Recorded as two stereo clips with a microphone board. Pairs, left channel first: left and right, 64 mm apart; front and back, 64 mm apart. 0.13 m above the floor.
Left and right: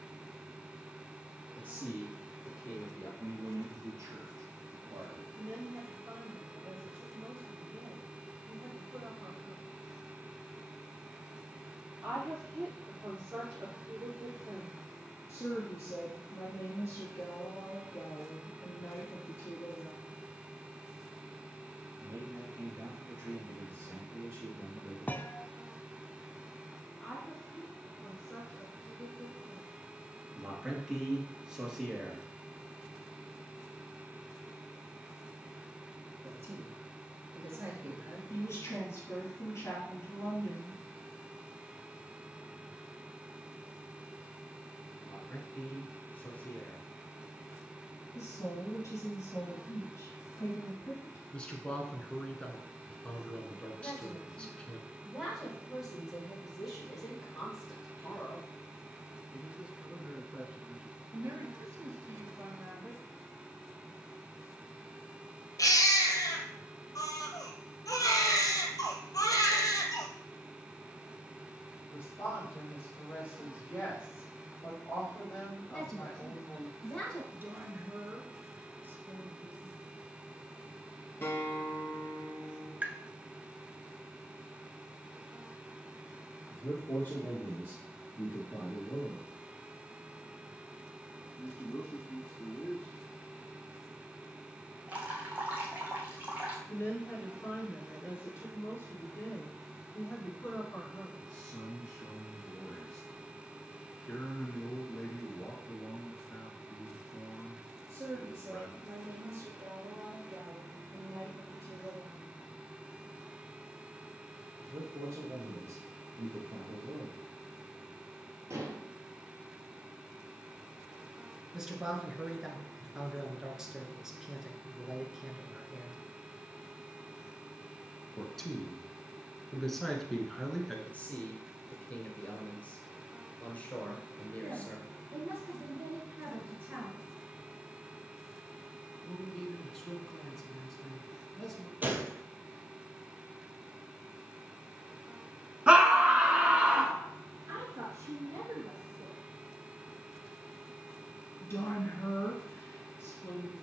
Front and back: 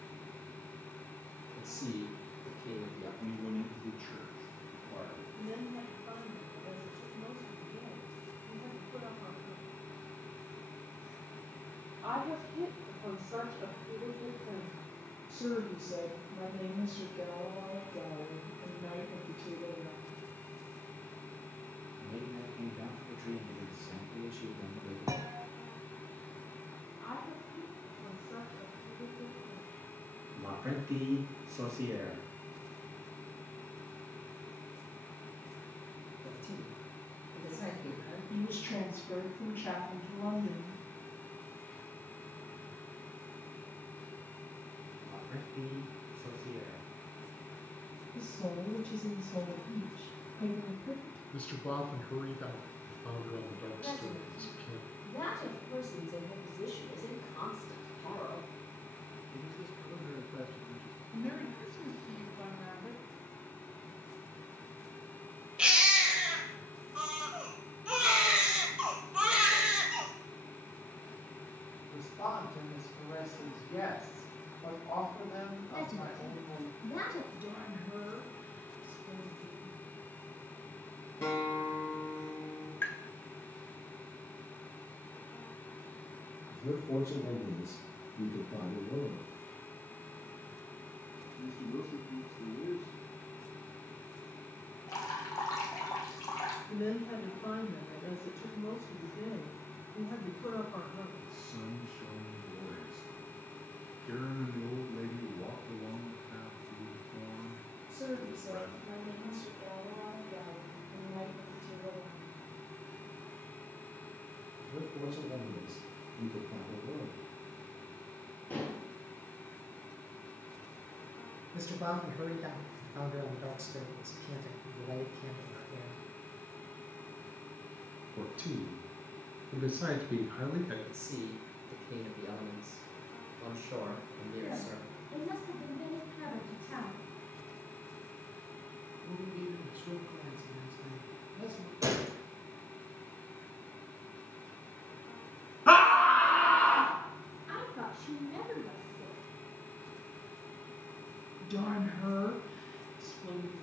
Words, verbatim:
Let's see, okay, yeah, I'm going into the church, the choir. And then we have to find them, but as it took most of the day, we had to put up our curtain. I have hit upon such a pitiful thing. Sir, he said, my name is Sir Galahad of Goward, a knight of the Table Round. The lady knight came down from the tree and did exactly as she had done the day before. I have hit upon such a pitiful thing. L'apprenti sorcière. fourteen. And besides being cut, he was transferred from Chatham to London. L'apprenti sorcière. The soul which is in the soul of each, craving a perfect... Mister Boffin hurried out and found her on the dark staircase, killing. That of persons in her position is in constant peril. Is this preliminary question interesting? A Merry Christmas to you, Bun Rabbit. Respond to Miss Caresser's yes, but offer them of my own will. That of darn her, exploded Ruby. If your fortune ended this, you could buy the world. Mister Wilson thinks there is. The men had to find them, and as it took most of the day, we had to put up our hut. The sun shone gloriously. Karen and the old lady walked along the path through the thorn. Sir, he said, my name is Sir Galahad of Goward, a knight of the Table Round. If your fortune ended this, you could buy the world. Mister Boffin hurried out and found her on the dark staircase, panting, with a lighted candle in her hand. fourteen. And besides being highly... At sea, the king of the elements. On shore, a mere yes, serf. They must have been very clever to tell. Ruby gave him a swift glance and then exclaimed, let's move. I thought she never was sick. Darn her, exploded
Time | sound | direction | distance
1.6 | a man speaking | 25° left | 4 m
3.2 | a man speaking | 70° right | 2.5 m
5.3 | a woman speaking | 140° right | 4.5 m
12.0 | a woman speaking | 145° right | 5 m
15.3 | a woman speaking | 60° left | 1.9 m
22.0 | a man speaking | 135° right | 3 m
25.1 | a thud | 150° left | 0.5 m
27.0 | a woman speaking | 20° left | 1.4 m
30.4 | a man speaking | 165° right | 2.5 m
36.2 | a man speaking | 45° right | 2.5 m
38.3 | a woman speaking | 55° left | 3.5 m
45.0 | a man speaking | 140° left | 1.7 m
48.1 | a woman speaking | 60° left | 3 m
51.3 | a man speaking | 40° left | 1.4 m
53.8 | a woman speaking | straight ahead | 5 m
59.3 | a man speaking | 95° right | 1.2 m
61.1 | a woman speaking | 80° right | 2.5 m
65.6 | a baby crying | 105° left | 1.5 m
71.9 | a woman speaking | 40° left | 4.5 m
75.7 | a woman speaking | 15° left | 4 m
77.3 | a woman speaking | 130° right | 1.8 m
81.2 | a guitar | 40° left | 2 m
82.8 | tapping | 35° right | 0.9 m
86.5 | a man speaking | 35° left | 3.5 m
91.3 | a man speaking | 15° left | 5 m
94.9 | dripping | 25° right | 2 m
96.7 | a woman speaking | 45° left | 5 m
101.2 | a man speaking | 65° left | 1.7 m
107.9 | a woman speaking | 115° right | 3.5 m
114.6 | a man speaking | 110° right | 2.5 m
118.5 | dishes clattering | 60° right | 1.7 m
121.5 | a man speaking | 170° right | 1.6 m
128.2 | a man speaking | 165° left | 1.4 m
130.9 | a man speaking | 150° left | 1.7 m
134.4 | a woman speaking | 50° right | 2 m
139.0 | a man speaking | 165° left | 1.7 m
141.8 | a gunshot | 150° right | 0.8 m
145.7 | a scream | 40° right | 1.3 m
147.5 | a woman speaking | 90° right | 2.5 m
151.4 | a woman speaking | 80° left | 1.5 m